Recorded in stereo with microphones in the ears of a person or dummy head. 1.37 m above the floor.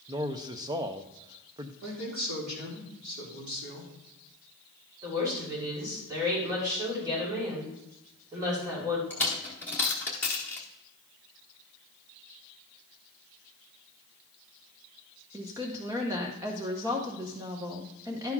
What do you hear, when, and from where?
0.1 s a man speaking: 20° right (ahead or behind), 0.6 m
1.8 s a woman speaking: 70° right (ahead or behind), 4 m
5.0 s a woman speaking: 20° right (ahead or behind), 3.5 m
9.1 s a dropped coin: 10° left (ahead or behind), 1.1 m
15.3 s a woman speaking: 15° right (ahead or behind), 1.0 m